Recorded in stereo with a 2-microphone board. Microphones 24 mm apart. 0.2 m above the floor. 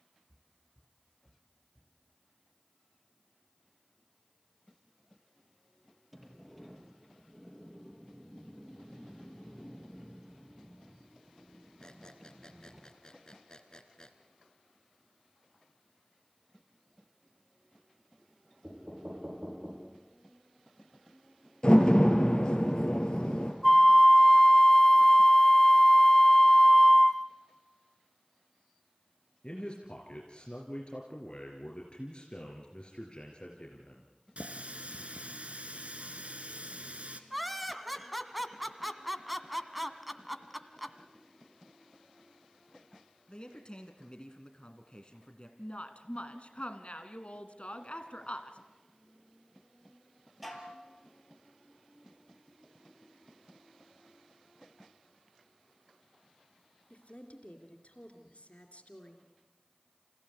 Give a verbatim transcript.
In his pocket, snugly tucked away, were the two stones Mister Jenks had given him. They entertained the committee from the convocation for dinner. Not much. Come now, you old dog, after us. He fled to David and told him the sad story.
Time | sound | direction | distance
0.3 | footsteps | 35° right (ahead or behind) | 3.5 m
6.1 | a sliding door | 5° right (ahead or behind) | 4.5 m
11.8 | a squeak | 30° left (ahead or behind) | 1.7 m
18.6 | knocking | 55° right (ahead or behind) | 5.5 m
21.6 | a door slam | 35° left (ahead or behind) | 3.5 m
23.6 | a flute | 5° left (ahead or behind) | 1.0 m
29.4 | a man speaking | 40° left (ahead or behind) | 3 m
34.4 | a running tap | 65° right (ahead or behind) | 1.5 m
37.3 | laughter | centre (ahead or behind) | 1.3 m
43.3 | a man speaking | 40° left (ahead or behind) | 1.9 m
45.6 | a woman speaking | 55° left (ahead or behind) | 1.8 m
50.4 | dishes clattering | centre (ahead or behind) | 3 m
56.9 | a woman speaking | 65° left (ahead or behind) | 3 m